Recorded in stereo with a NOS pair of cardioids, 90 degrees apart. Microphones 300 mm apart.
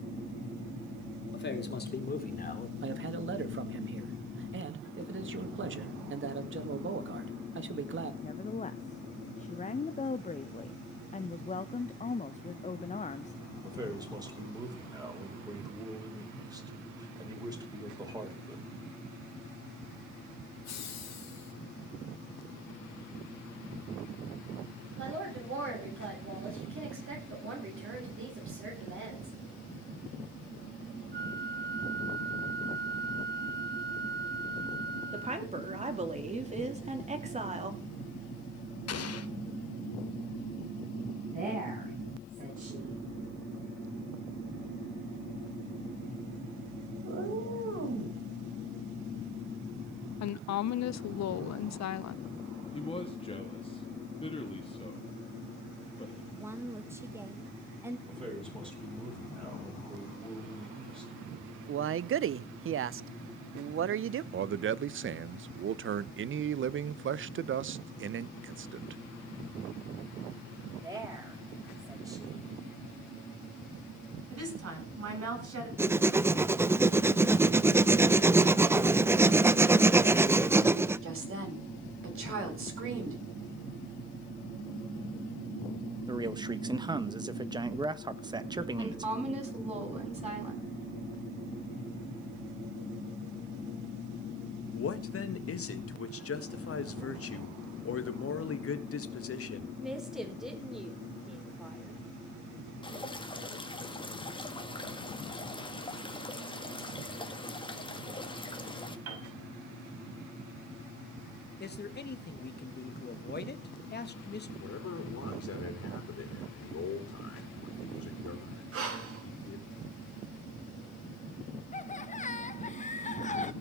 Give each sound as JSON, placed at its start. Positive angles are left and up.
{"t": 1.3, "sound": "a man speaking", "azimuth_deg": 35, "distance_m": 3.5}
{"t": 2.8, "sound": "a man speaking", "azimuth_deg": -40, "distance_m": 2.5}
{"t": 8.2, "sound": "a woman speaking", "azimuth_deg": 25, "distance_m": 0.9}
{"t": 13.6, "sound": "a man speaking", "azimuth_deg": -15, "distance_m": 5.5}
{"t": 20.6, "sound": "laughter", "azimuth_deg": 70, "distance_m": 2.5}
{"t": 25.0, "sound": "a woman speaking", "azimuth_deg": -40, "distance_m": 8.0}
{"t": 31.1, "sound": "a flute", "azimuth_deg": -35, "distance_m": 1.2}
{"t": 35.1, "sound": "a woman speaking", "azimuth_deg": -25, "distance_m": 3.0}
{"t": 38.9, "sound": "an explosion", "azimuth_deg": 55, "distance_m": 2.0}
{"t": 41.3, "sound": "a woman speaking", "azimuth_deg": -25, "distance_m": 8.0}
{"t": 47.0, "sound": "a cat meowing", "azimuth_deg": -40, "distance_m": 4.5}
{"t": 50.2, "sound": "a woman speaking", "azimuth_deg": 60, "distance_m": 0.7}
{"t": 52.7, "sound": "a man speaking", "azimuth_deg": 20, "distance_m": 2.0}
{"t": 56.3, "sound": "a woman speaking", "azimuth_deg": -10, "distance_m": 2.0}
{"t": 58.1, "sound": "a man speaking", "azimuth_deg": -20, "distance_m": 6.5}
{"t": 61.7, "sound": "a man speaking", "azimuth_deg": -45, "distance_m": 0.7}
{"t": 64.3, "sound": "a man speaking", "azimuth_deg": -40, "distance_m": 0.7}
{"t": 70.8, "sound": "a woman speaking", "azimuth_deg": -10, "distance_m": 6.5}
{"t": 74.3, "sound": "a woman speaking", "azimuth_deg": -50, "distance_m": 8.5}
{"t": 75.8, "sound": "writing", "azimuth_deg": -10, "distance_m": 0.6}
{"t": 81.0, "sound": "a woman speaking", "azimuth_deg": -45, "distance_m": 7.5}
{"t": 86.1, "sound": "a man speaking", "azimuth_deg": -15, "distance_m": 1.4}
{"t": 88.8, "sound": "a woman speaking", "azimuth_deg": -20, "distance_m": 8.0}
{"t": 94.7, "sound": "a man speaking", "azimuth_deg": 50, "distance_m": 1.9}
{"t": 99.8, "sound": "a woman speaking", "azimuth_deg": 0, "distance_m": 4.5}
{"t": 102.8, "sound": "dripping", "azimuth_deg": 15, "distance_m": 1.9}
{"t": 109.1, "sound": "a piano", "azimuth_deg": -55, "distance_m": 6.5}
{"t": 111.6, "sound": "a man speaking", "azimuth_deg": 35, "distance_m": 1.8}
{"t": 114.6, "sound": "a man speaking", "azimuth_deg": 50, "distance_m": 3.5}
{"t": 118.7, "sound": "breathing", "azimuth_deg": -50, "distance_m": 4.0}
{"t": 121.7, "sound": "laughter", "azimuth_deg": 25, "distance_m": 1.3}